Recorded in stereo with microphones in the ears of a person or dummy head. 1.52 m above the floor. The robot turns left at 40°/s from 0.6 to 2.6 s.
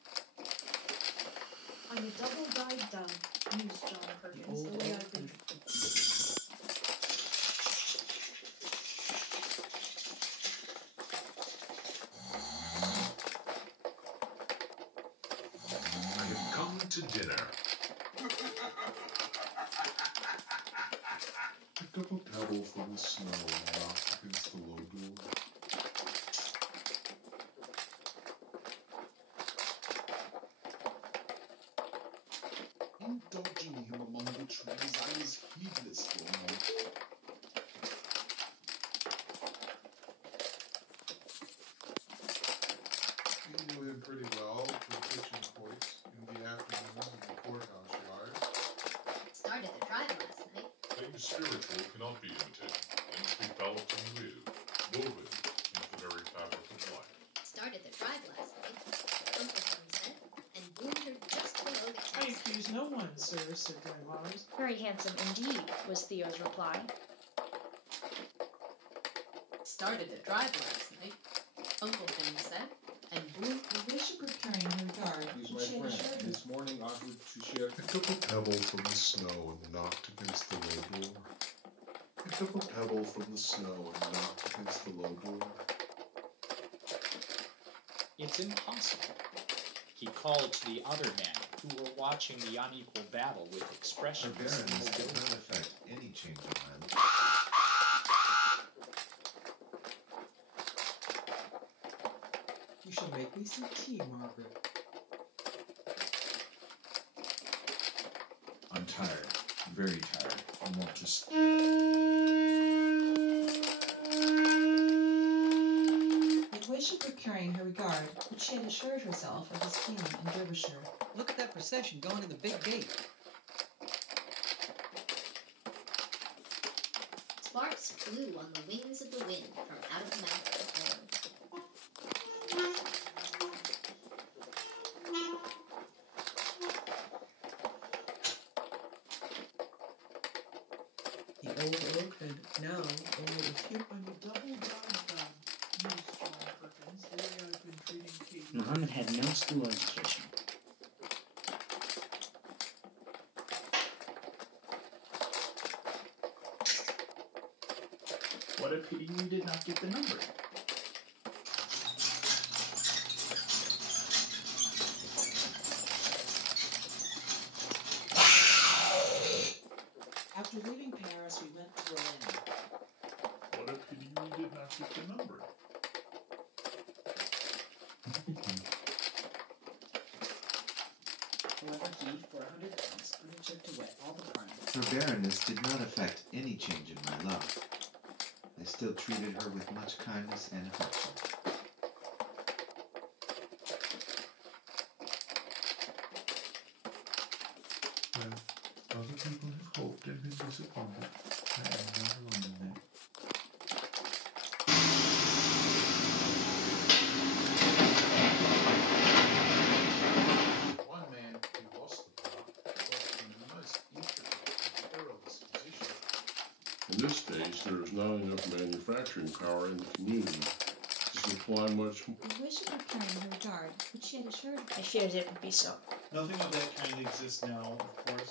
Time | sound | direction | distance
1.9 | a woman speaking | 10° right (ahead or behind) | 2.5 m
4.3 | a woman speaking | 30° right (ahead or behind) | 0.7 m
5.7 | a dropped coin | 55° left (ahead or behind) | 1.7 m
7.0 | chopping | 40° left (ahead or behind) | 2.5 m
12.1 | snoring | centre (ahead or behind) | 1.6 m
16.2 | a man speaking | 70° left (ahead or behind) | 0.9 m
18.2 | laughter | 15° left (ahead or behind) | 1.9 m
21.8 | a man speaking | 30° left (ahead or behind) | 1.8 m
26.3 | a dropped coin | 35° left (ahead or behind) | 2.0 m
33.0 | a man speaking | 60° right (ahead or behind) | 1.1 m
36.7 | a cowbell | 40° left (ahead or behind) | 1.3 m
43.4 | a man speaking | 55° left (ahead or behind) | 1.7 m
49.3 | a woman speaking | 25° left (ahead or behind) | 1.7 m
51.0 | a man speaking | 5° left (ahead or behind) | 1.7 m
57.5 | a woman speaking | 50° left (ahead or behind) | 0.8 m
62.2 | a woman speaking | 45° left (ahead or behind) | 1.0 m
64.6 | a woman speaking | 50° left (ahead or behind) | 0.6 m
69.7 | a woman speaking | 15° right (ahead or behind) | 0.8 m
73.7 | a woman speaking | 10° left (ahead or behind) | 1.8 m
75.3 | a man speaking | 40° left (ahead or behind) | 0.6 m
77.8 | a man speaking | 70° left (ahead or behind) | 0.8 m
82.2 | a man speaking | 15° left (ahead or behind) | 2 m
88.2 | a man speaking | 40° right (ahead or behind) | 0.6 m
94.2 | a man speaking | 65° right (ahead or behind) | 1.6 m
97.0 | an alarm | 15° left (ahead or behind) | 0.8 m
102.8 | a woman speaking | 80° left | 0.7 m
108.7 | a man speaking | 30° left (ahead or behind) | 1.5 m
111.3 | a flute | 25° right (ahead or behind) | 0.9 m
116.5 | a woman speaking | 40° left (ahead or behind) | 2.5 m
121.1 | a man speaking | 60° right (ahead or behind) | 0.5 m
127.4 | a woman speaking | 70° right (ahead or behind) | 1.0 m
131.5 | a squeak | 25° left (ahead or behind) | 2.5 m
138.2 | tearing paper | 15° left (ahead or behind) | 2.5 m
141.4 | a woman speaking | 50° left (ahead or behind) | 0.8 m
143.9 | a woman speaking | 30° left (ahead or behind) | 1.9 m
148.5 | a man speaking | 40° right (ahead or behind) | 0.8 m
153.7 | a clap | 25° right (ahead or behind) | 1.3 m
156.7 | chewing | centre (ahead or behind) | 1.9 m
158.6 | a man speaking | 30° left (ahead or behind) | 1.8 m
161.4 | cutlery clinking | 50° right (ahead or behind) | 1.7 m
168.2 | a scream | 35° left (ahead or behind) | 2.5 m
170.3 | a woman speaking | 50° left (ahead or behind) | 2 m
173.5 | a man speaking | 20° left (ahead or behind) | 0.9 m
178.1 | breathing | 45° left (ahead or behind) | 1.6 m
181.6 | a man speaking | 30° right (ahead or behind) | 0.7 m
184.7 | a man speaking | 25° left (ahead or behind) | 1.0 m
191.5 | dishes clattering | 35° left (ahead or behind) | 1.6 m
198.1 | a man speaking | 80° right | 1.1 m
204.7 | hammering | 45° left (ahead or behind) | 0.6 m
210.8 | a man speaking | 50° left (ahead or behind) | 2.5 m
216.9 | a man speaking | 70° right (ahead or behind) | 0.9 m
222.2 | a woman speaking | 70° right (ahead or behind) | 0.6 m
224.8 | a woman speaking | 45° left (ahead or behind) | 0.7 m
226.1 | a man speaking | 45° left (ahead or behind) | 2 m